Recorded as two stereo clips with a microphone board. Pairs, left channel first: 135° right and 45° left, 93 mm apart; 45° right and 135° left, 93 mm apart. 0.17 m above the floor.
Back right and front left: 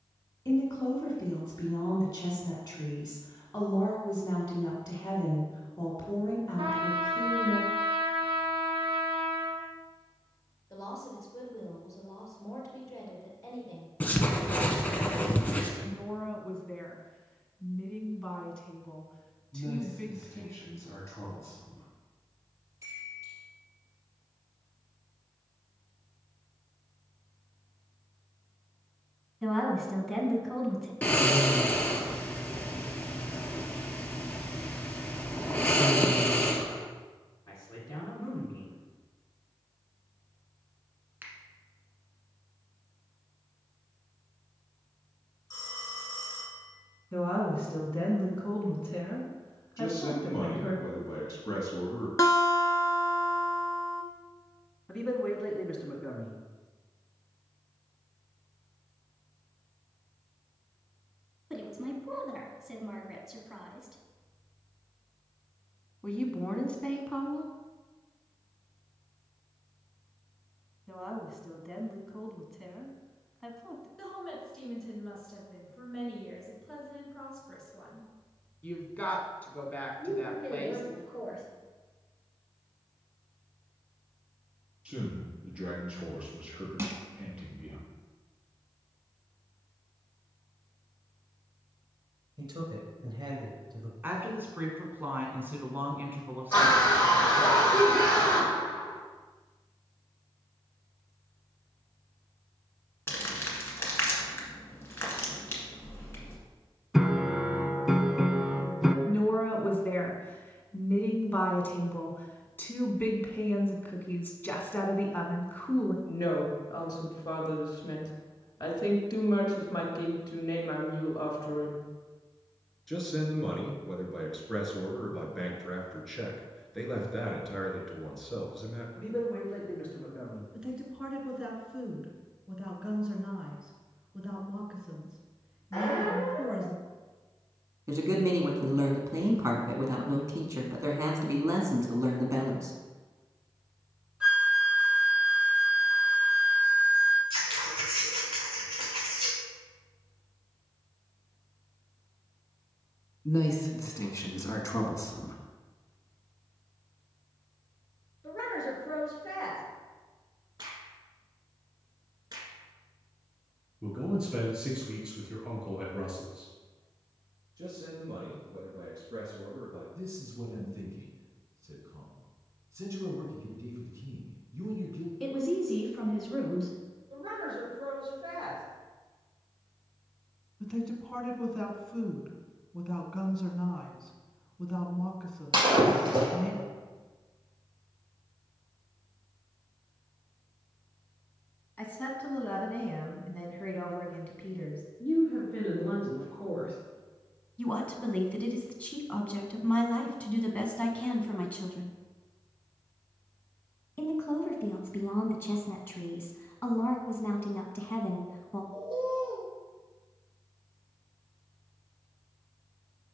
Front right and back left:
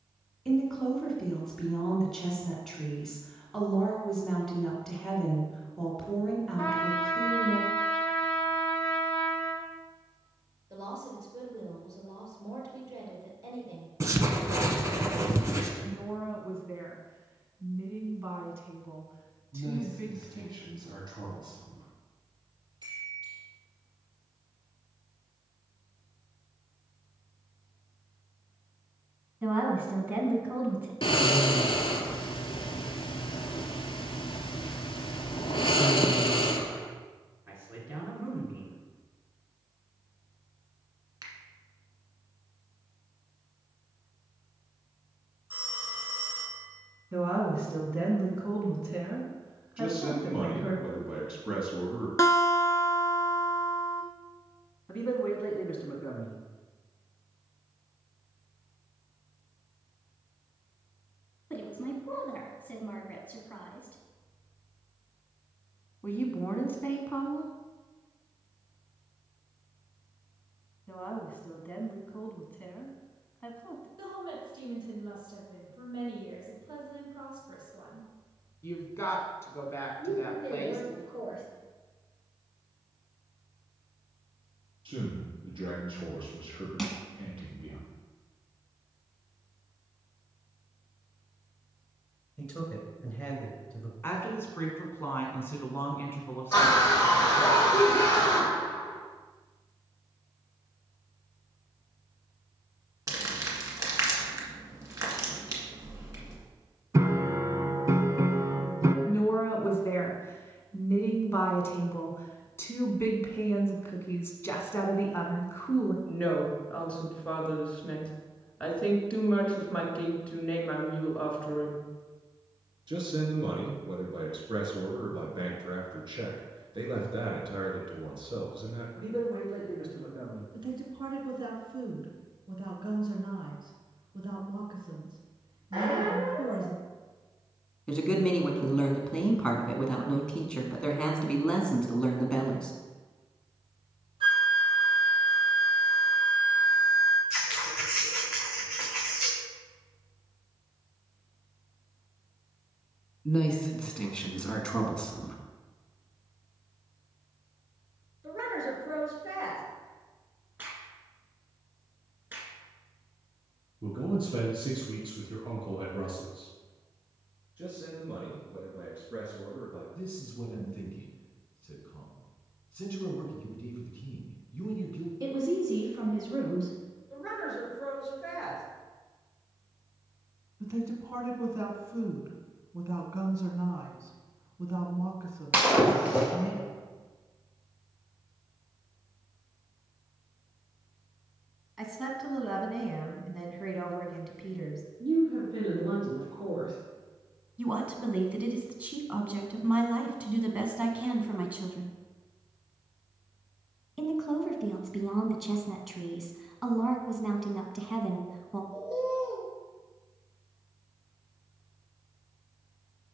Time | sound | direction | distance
0.5 | a woman speaking | 130° right | 1.9 m
6.6 | a trumpet | 30° left | 1.1 m
10.7 | a woman speaking | 175° left | 2.5 m
14.0 | writing | 165° left | 0.9 m
15.8 | a woman speaking | 155° left | 1.3 m
19.5 | a man speaking | 165° left | 3.5 m
22.8 | a chime | 100° left | 3.5 m
29.4 | a woman speaking | 140° left | 1.4 m
31.0 | snoring | 65° right | 0.7 m
37.5 | a man speaking | 175° right | 2 m
41.2 | a finger snap | 110° left | 1.3 m
45.5 | a phone ringing | 160° right | 1.5 m
47.1 | a woman speaking | 175° left | 1.9 m
49.8 | a man speaking | 155° right | 1.5 m
52.2 | a guitar | 90° right | 0.8 m
54.9 | a man speaking | 80° right | 1.2 m
61.5 | a woman speaking | 30° right | 1.2 m
66.0 | a woman speaking | 75° right | 1.0 m
70.9 | a woman speaking | 50° right | 1.0 m
74.0 | a woman speaking | 140° left | 2.5 m
78.6 | a woman speaking | 75° right | 1.2 m
80.0 | a woman speaking | 140° left | 3.5 m
84.8 | a man speaking | 125° left | 3 m
86.8 | crushing | 40° left | 1.2 m
92.4 | a man speaking | 30° left | 2 m
94.0 | a woman speaking | 5° right | 1.4 m
96.5 | a scream | 90° right | 1.5 m
103.1 | crumpling | 170° left | 1.6 m
106.9 | a piano | 130° left | 0.5 m
109.0 | a woman speaking | 85° right | 1.2 m
116.0 | a woman speaking | 115° right | 1.6 m
122.9 | a man speaking | 140° left | 2.0 m
128.9 | a man speaking | 155° left | 3 m
130.5 | a woman speaking | 125° left | 1.8 m
135.7 | a squeak | 165° left | 2.5 m
137.9 | a man speaking | 25° left | 1.2 m
144.2 | a flute | 125° left | 2 m
147.3 | scissors | 50° left | 2 m
153.2 | a man speaking | 120° right | 1.3 m
158.2 | a woman speaking | 175° left | 2.5 m
160.6 | a crack | 70° left | 1.3 m
163.8 | a man speaking | 125° left | 2.5 m
167.6 | a man speaking | 65° left | 1.7 m
169.9 | a man speaking | 20° left | 1.9 m
175.2 | a woman speaking | 140° left | 2 m
177.1 | a woman speaking | 45° left | 2.5 m
180.6 | a woman speaking | 145° left | 1.3 m
185.5 | breaking glass | 65° left | 1.8 m
191.8 | a woman speaking | 140° right | 1.4 m
195.0 | a woman speaking | 155° left | 2.5 m
197.6 | a woman speaking | straight behind | 1.0 m
204.0 | a woman speaking | 135° right | 1.2 m
208.7 | a bird | 45° left | 2.5 m